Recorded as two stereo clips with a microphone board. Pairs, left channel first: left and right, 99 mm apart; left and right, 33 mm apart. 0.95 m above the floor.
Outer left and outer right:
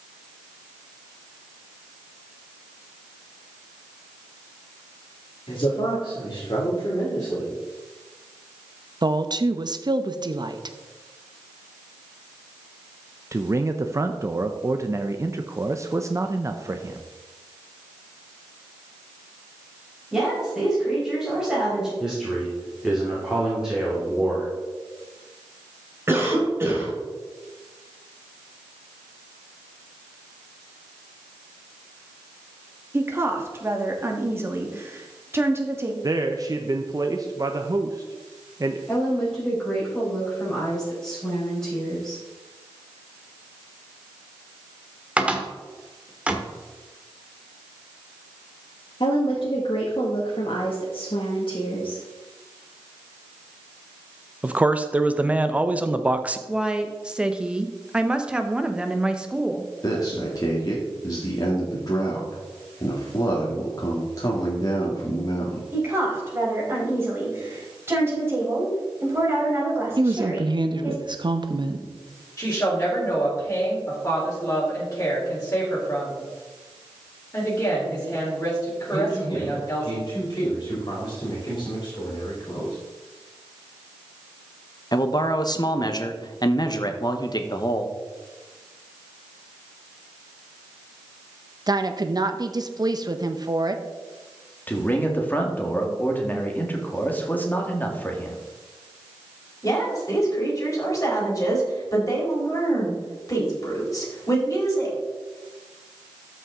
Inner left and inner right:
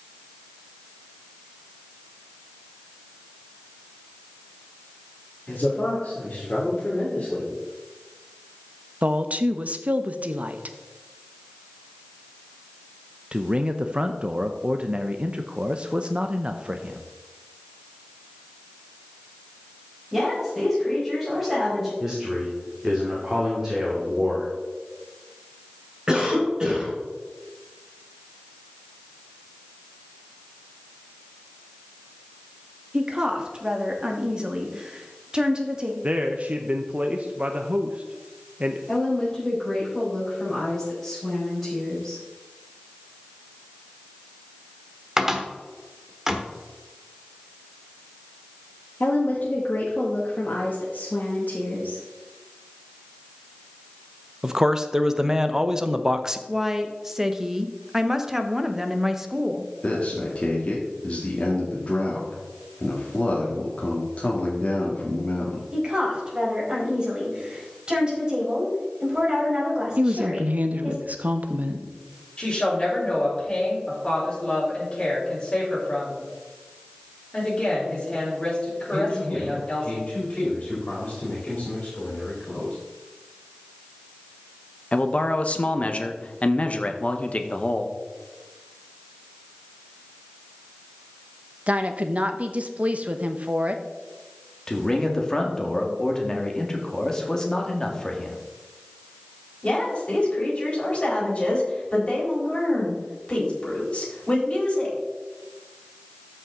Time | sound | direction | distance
5.5 | a man speaking | 60° left (ahead or behind) | 2.5 m
9.0 | a woman speaking | 50° right (ahead or behind) | 0.7 m
13.3 | a man speaking | 30° right (ahead or behind) | 0.6 m
20.1 | a woman speaking | 5° right (ahead or behind) | 4.5 m
22.0 | a man speaking | 10° right (ahead or behind) | 2.5 m
26.1 | a cough | 25° right (ahead or behind) | 5 m
32.9 | a woman speaking | 25° right (ahead or behind) | 1.6 m
36.0 | a man speaking | 40° right (ahead or behind) | 0.7 m
38.9 | a woman speaking | 5° left (ahead or behind) | 4 m
45.2 | a cupboard door | 15° right (ahead or behind) | 1.2 m
49.0 | a woman speaking | 60° left (ahead or behind) | 1.7 m
54.4 | a man speaking | 15° right (ahead or behind) | 0.7 m
56.5 | a woman speaking | 10° right (ahead or behind) | 0.9 m
59.8 | a man speaking | 40° left (ahead or behind) | 1.6 m
65.7 | a woman speaking | 25° right (ahead or behind) | 4.5 m
70.0 | a woman speaking | 50° right (ahead or behind) | 0.9 m
72.4 | a woman speaking | 25° left (ahead or behind) | 4 m
78.9 | a man speaking | 40° left (ahead or behind) | 3.5 m
84.9 | a man speaking | 45° left (ahead or behind) | 0.9 m
91.7 | a woman speaking | 45° right (ahead or behind) | 0.8 m
94.7 | a man speaking | 20° left (ahead or behind) | 1.7 m
99.6 | a woman speaking | 35° left (ahead or behind) | 4 m